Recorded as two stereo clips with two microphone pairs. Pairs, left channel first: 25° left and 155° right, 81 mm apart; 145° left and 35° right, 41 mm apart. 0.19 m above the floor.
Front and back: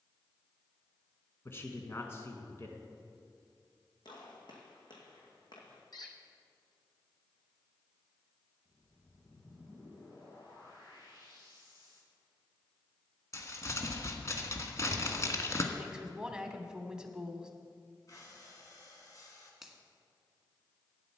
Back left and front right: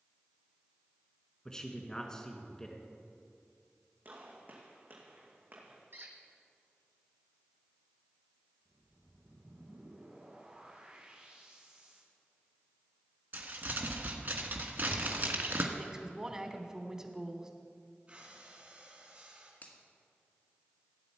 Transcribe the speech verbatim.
But she did not see who did it. Six with one egg and four meatballs.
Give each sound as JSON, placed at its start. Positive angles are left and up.
{"t": 1.4, "sound": "a man speaking", "azimuth_deg": 75, "distance_m": 1.7}
{"t": 4.0, "sound": "a gunshot", "azimuth_deg": 10, "distance_m": 2.5}
{"t": 5.9, "sound": "a squeak", "azimuth_deg": -5, "distance_m": 1.5}
{"t": 8.7, "sound": "a whoosh", "azimuth_deg": 25, "distance_m": 4.5}
{"t": 13.3, "sound": "crumpling", "azimuth_deg": -15, "distance_m": 1.3}
{"t": 15.8, "sound": "a woman speaking", "azimuth_deg": -85, "distance_m": 1.0}
{"t": 18.1, "sound": "breathing", "azimuth_deg": 10, "distance_m": 2.5}
{"t": 19.6, "sound": "a finger snap", "azimuth_deg": 120, "distance_m": 1.6}